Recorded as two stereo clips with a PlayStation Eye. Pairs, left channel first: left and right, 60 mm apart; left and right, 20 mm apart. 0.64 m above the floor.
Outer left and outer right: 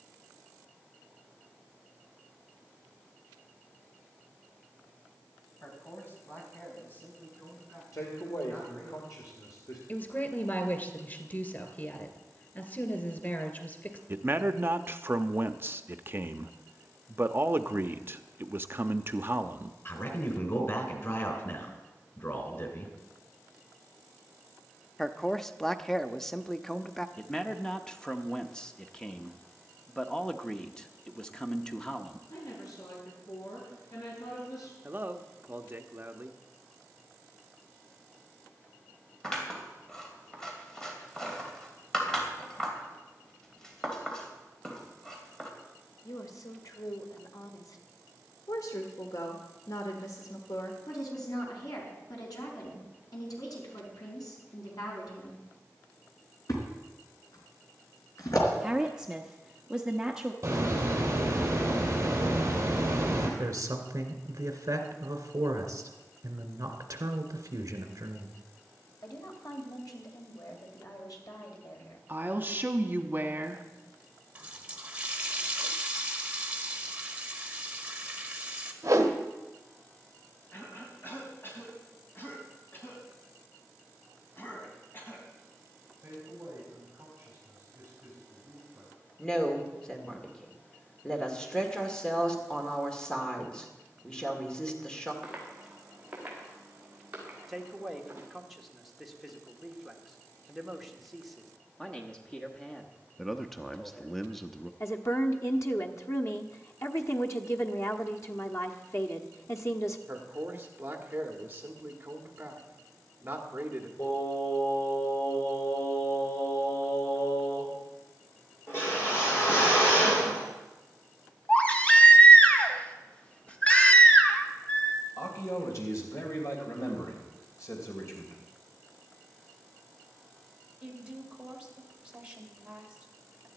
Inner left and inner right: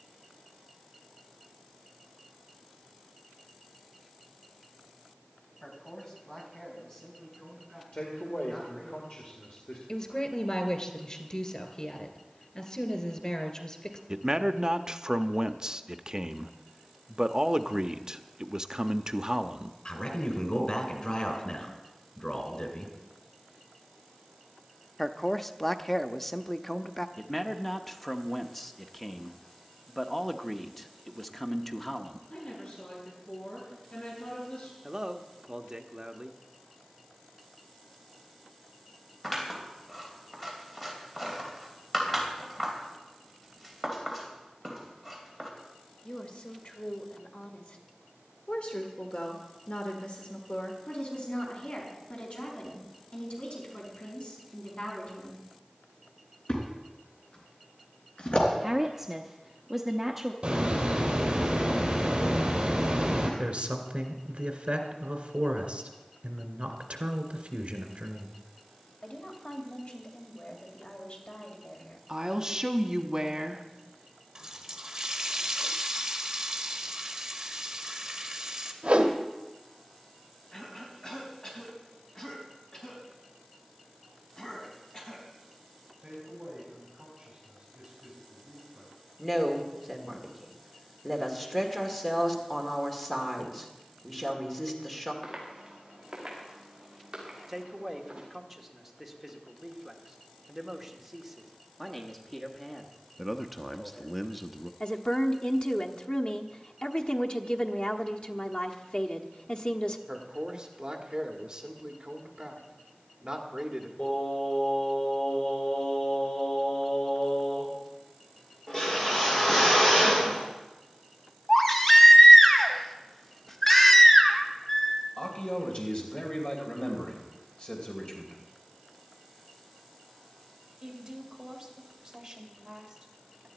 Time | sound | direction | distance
5.6 | a man speaking | 40° left (ahead or behind) | 3.5 m
7.9 | a man speaking | 70° left (ahead or behind) | 2 m
9.9 | a woman speaking | 35° left (ahead or behind) | 1.9 m
14.1 | a man speaking | 35° right (ahead or behind) | 0.6 m
19.9 | a man speaking | 45° left (ahead or behind) | 3 m
25.0 | a man speaking | 5° left (ahead or behind) | 0.6 m
27.2 | a man speaking | 15° left (ahead or behind) | 0.9 m
32.3 | a woman speaking | 75° left (ahead or behind) | 8.5 m
34.8 | a man speaking | 30° right (ahead or behind) | 0.9 m
39.2 | scissors | 10° left (ahead or behind) | 3 m
46.0 | a woman speaking | 70° left (ahead or behind) | 2 m
48.5 | a woman speaking | 65° left (ahead or behind) | 1.5 m
50.9 | a woman speaking | 85° left | 5 m
56.5 | a thud | 70° left (ahead or behind) | 3.5 m
58.6 | a woman speaking | 10° right (ahead or behind) | 0.8 m
60.4 | a hiss | 45° right (ahead or behind) | 3.5 m
63.4 | a man speaking | 60° right (ahead or behind) | 2 m
69.0 | a woman speaking | 75° left (ahead or behind) | 3 m
72.1 | a woman speaking | 35° right (ahead or behind) | 1.1 m
74.3 | a running tap | 20° right (ahead or behind) | 1.5 m
78.8 | a whoosh | 60° right (ahead or behind) | 1.5 m
80.5 | a cough | 35° left (ahead or behind) | 4 m
86.0 | a man speaking | 30° right (ahead or behind) | 4.5 m
89.2 | a woman speaking | 15° left (ahead or behind) | 2 m
95.2 | footsteps | 15° right (ahead or behind) | 5 m
97.5 | a man speaking | centre (ahead or behind) | 1.7 m
101.8 | a man speaking | 15° left (ahead or behind) | 1.2 m
103.2 | a man speaking | 5° left (ahead or behind) | 0.6 m
104.8 | a woman speaking | 50° left (ahead or behind) | 1.1 m
110.1 | a man speaking | 35° right (ahead or behind) | 1.8 m
114.0 | singing | 80° left | 9 m
118.7 | a whoosh | 40° left (ahead or behind) | 8.5 m
121.5 | a baby crying | 20° left (ahead or behind) | 1.2 m
125.2 | a man speaking | 55° left (ahead or behind) | 3 m
130.8 | a woman speaking | 20° right (ahead or behind) | 2.5 m